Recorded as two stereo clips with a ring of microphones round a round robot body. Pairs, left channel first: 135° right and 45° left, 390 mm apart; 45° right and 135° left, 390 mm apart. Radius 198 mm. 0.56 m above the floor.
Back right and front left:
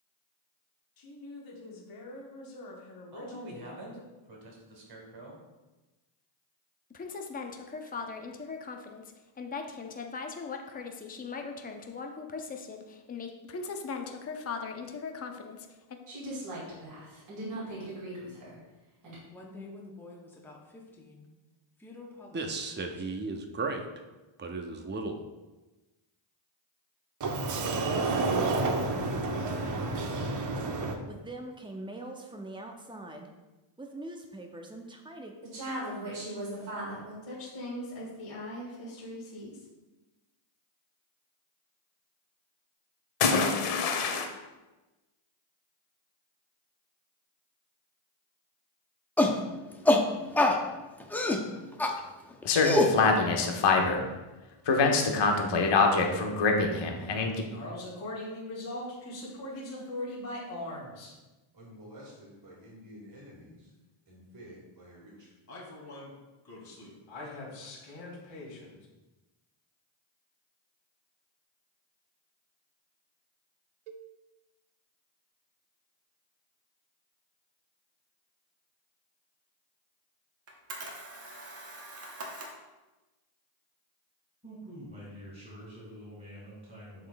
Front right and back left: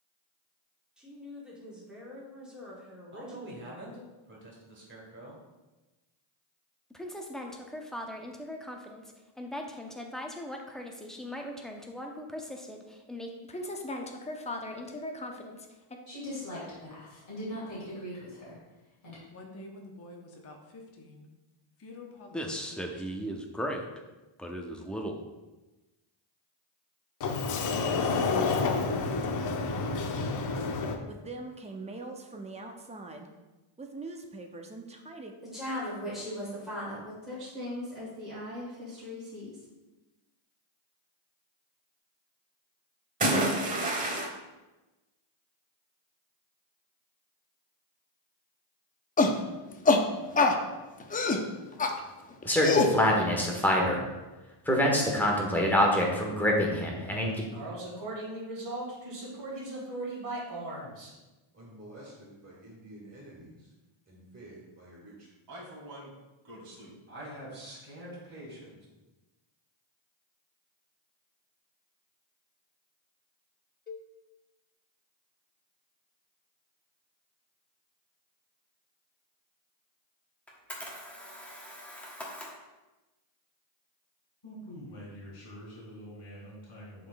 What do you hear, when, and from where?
1.0 s a woman speaking: 140° right, 1.7 m
3.1 s a man speaking: 75° left, 2 m
6.9 s a woman speaking: 130° right, 0.6 m
13.4 s a woman speaking: 110° right, 0.7 m
16.1 s a woman speaking: straight ahead, 3 m
19.3 s a woman speaking: 55° right, 0.9 m
22.3 s a man speaking: 40° left, 0.6 m
27.2 s a sliding door: straight ahead, 0.7 m
31.1 s a woman speaking: 100° left, 0.6 m
35.4 s a woman speaking: 45° left, 3 m
37.2 s a woman speaking: 165° right, 3.5 m
43.2 s a splash: 155° right, 0.9 m
49.2 s a shout: 55° right, 0.6 m
52.5 s a man speaking: 130° right, 1.3 m
57.5 s a man speaking: 175° left, 3.5 m
61.5 s a man speaking: 75° left, 1.9 m
65.5 s a man speaking: 170° left, 3 m
67.1 s a man speaking: 160° right, 3 m
73.9 s a cowbell: 25° left, 0.7 m
80.5 s a camera shutter: 40° left, 1.2 m
84.4 s a man speaking: 20° right, 3 m